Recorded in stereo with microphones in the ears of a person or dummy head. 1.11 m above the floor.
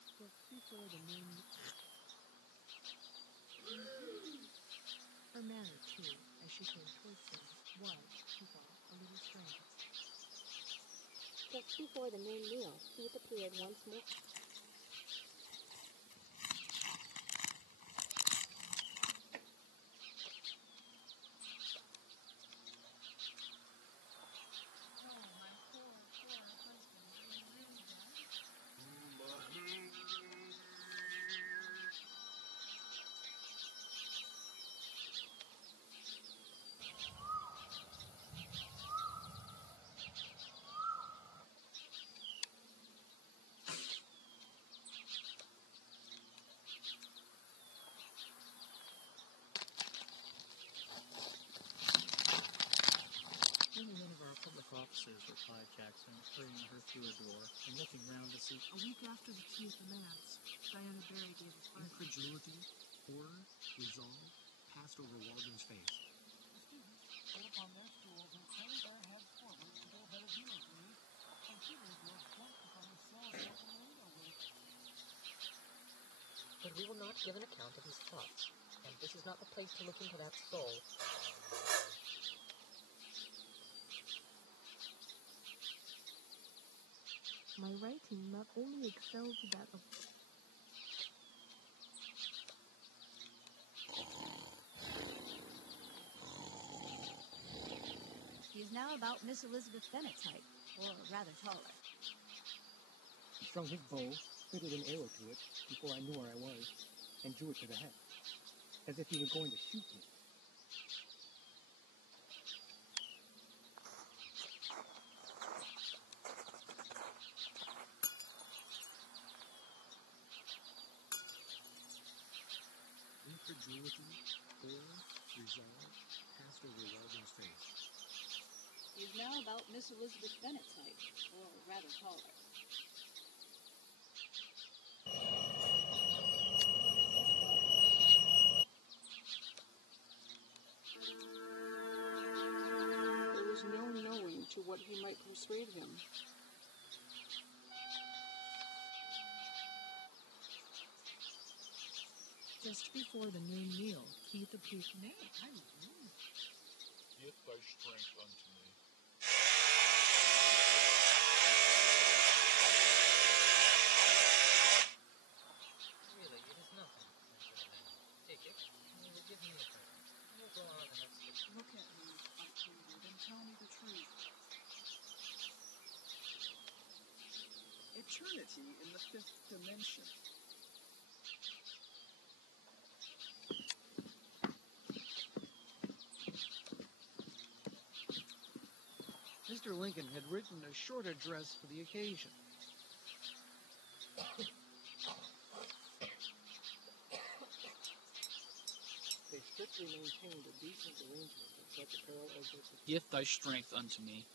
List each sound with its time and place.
0.2 s a woman speaking: 5° left (ahead or behind); by 1.4 s 15° left (ahead or behind)
1.5 s tape being pulled: 85° left
3.6 s breathing: 15° right (ahead or behind)
5.3 s a woman speaking: 60° right (ahead or behind)
11.5 s a woman speaking: 20° right (ahead or behind)
14.1 s tearing paper: 40° left (ahead or behind)
19.3 s chopping: 60° right (ahead or behind)
24.9 s a woman speaking: 80° left
28.8 s singing: 60° right (ahead or behind)
32.0 s a phone ringing: 50° left (ahead or behind)
36.8 s a bird: 15° right (ahead or behind)
43.7 s a snare drum: 70° left (ahead or behind)
49.5 s tearing paper: 25° left (ahead or behind)
53.8 s a man speaking: 75° left (ahead or behind)
58.7 s a woman speaking: 85° left
61.8 s a man speaking: 85° left
66.5 s a man speaking: 30° left (ahead or behind)
73.3 s a pop: 50° left (ahead or behind)
76.6 s a man speaking: 25° left (ahead or behind)
81.0 s cutlery clinking: 70° right (ahead or behind)
87.6 s a woman speaking: 70° right (ahead or behind)
89.9 s a gunshot: 85° left
93.9 s snoring: 25° right (ahead or behind)
98.5 s a woman speaking: 60° right (ahead or behind)
103.4 s a man speaking: 15° right (ahead or behind)
109.1 s a bicycle bell: 55° left (ahead or behind)
113.8 s footsteps: 55° right (ahead or behind); by 117.9 s 45° right (ahead or behind)
118.0 s breaking glass: 20° left (ahead or behind)
123.2 s a man speaking: 80° left
129.0 s a woman speaking: 45° left (ahead or behind)
135.1 s a fire alarm: 40° left (ahead or behind)
140.9 s a violin: 85° left
143.3 s a woman speaking: 30° left (ahead or behind)
147.7 s a trumpet: 25° right (ahead or behind)
152.6 s a woman speaking: 70° left (ahead or behind)
154.9 s a woman speaking: 55° right (ahead or behind)
157.2 s a man speaking: 35° left (ahead or behind)
159.2 s hammering: 55° right (ahead or behind)
166.0 s a man speaking: 65° left (ahead or behind)
171.5 s a woman speaking: 55° left (ahead or behind)
177.9 s a woman speaking: 55° left (ahead or behind)
183.5 s running footsteps: 75° left (ahead or behind); by 189.2 s 80° left
189.5 s a man speaking: 10° left (ahead or behind)
194.2 s throat clearing: 35° right (ahead or behind)
197.8 s tapping: 75° right (ahead or behind)
199.3 s a man speaking: 35° right (ahead or behind)
202.9 s a man speaking: 35° right (ahead or behind)